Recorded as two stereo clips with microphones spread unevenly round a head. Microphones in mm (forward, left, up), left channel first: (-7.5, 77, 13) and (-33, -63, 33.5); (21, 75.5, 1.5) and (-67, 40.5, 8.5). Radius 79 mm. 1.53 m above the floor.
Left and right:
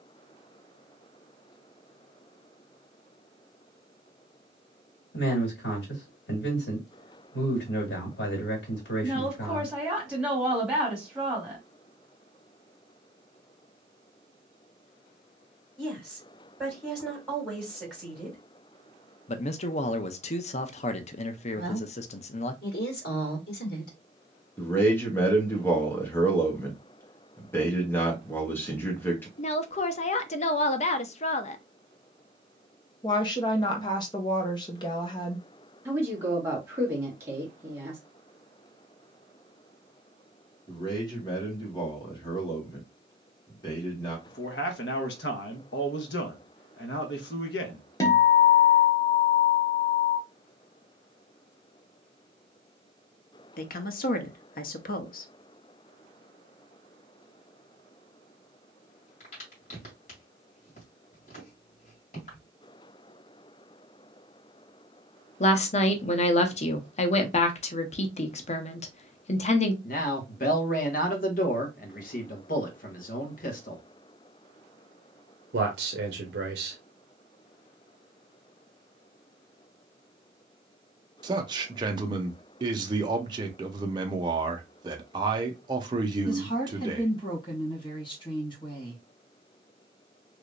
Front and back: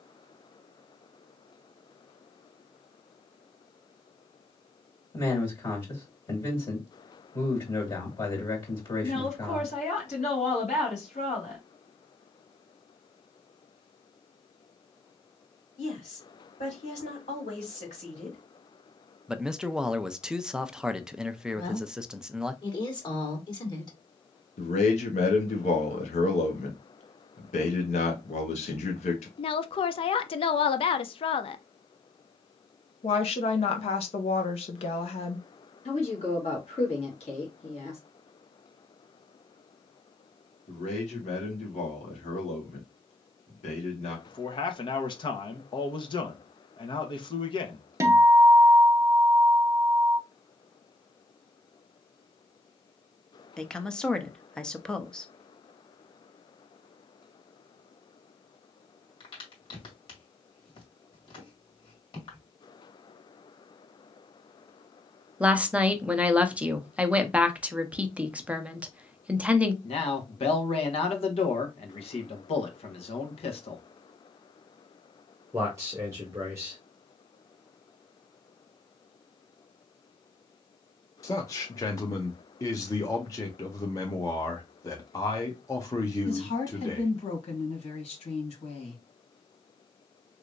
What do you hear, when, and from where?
5.1 s a man speaking: 65° left, 1.9 m
9.0 s a woman speaking: 15° right, 2 m
15.8 s a woman speaking: straight ahead, 2.5 m
19.3 s a man speaking: 125° left, 0.5 m
21.6 s a woman speaking: 65° left, 1.7 m
24.6 s a man speaking: straight ahead, 1.1 m
29.4 s a woman speaking: 40° left, 0.6 m
33.0 s a woman speaking: 15° left, 0.8 m
35.9 s a woman speaking: 25° right, 1.5 m
40.7 s a man speaking: 15° left, 1.6 m
44.3 s a man speaking: 55° left, 1.0 m
48.0 s a guitar: 155° left, 0.8 m
53.6 s a woman speaking: 105° left, 0.8 m
59.2 s a crack: 40° left, 1.9 m
65.4 s a woman speaking: 125° left, 0.7 m
69.8 s a man speaking: 40° left, 1.2 m
75.5 s a man speaking: 85° right, 0.7 m
81.2 s a man speaking: 45° right, 0.6 m
86.2 s a woman speaking: 20° left, 1.9 m